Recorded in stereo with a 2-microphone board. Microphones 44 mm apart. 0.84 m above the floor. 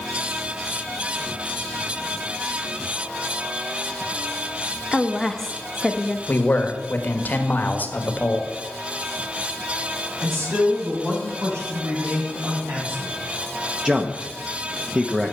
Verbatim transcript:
Alas, said the youth. We were within ten miles of the pole. And still the one question remained unanswered. Jump, he corrected.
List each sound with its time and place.
4.9 s a woman speaking: 10° left (ahead or behind), 1.0 m
6.3 s a man speaking: 45° left (ahead or behind), 1.4 m
10.2 s a man speaking: 65° right (ahead or behind), 6 m
13.8 s a man speaking: 20° right (ahead or behind), 0.8 m